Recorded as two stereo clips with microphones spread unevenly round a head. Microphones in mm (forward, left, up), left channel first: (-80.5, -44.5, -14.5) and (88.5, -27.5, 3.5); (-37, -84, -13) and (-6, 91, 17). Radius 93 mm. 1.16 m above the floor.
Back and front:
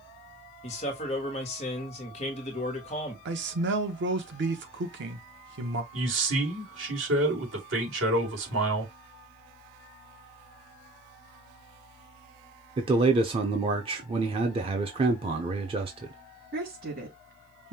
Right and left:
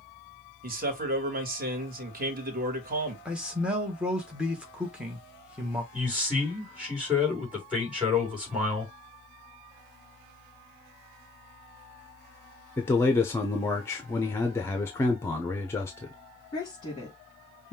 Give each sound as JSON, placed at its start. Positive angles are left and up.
{"t": 0.6, "sound": "a man speaking", "azimuth_deg": 125, "distance_m": 1.4}
{"t": 3.2, "sound": "a man speaking", "azimuth_deg": -10, "distance_m": 1.1}
{"t": 5.9, "sound": "a man speaking", "azimuth_deg": -5, "distance_m": 2.5}
{"t": 12.8, "sound": "a man speaking", "azimuth_deg": -45, "distance_m": 0.6}
{"t": 16.5, "sound": "a woman speaking", "azimuth_deg": -30, "distance_m": 2.5}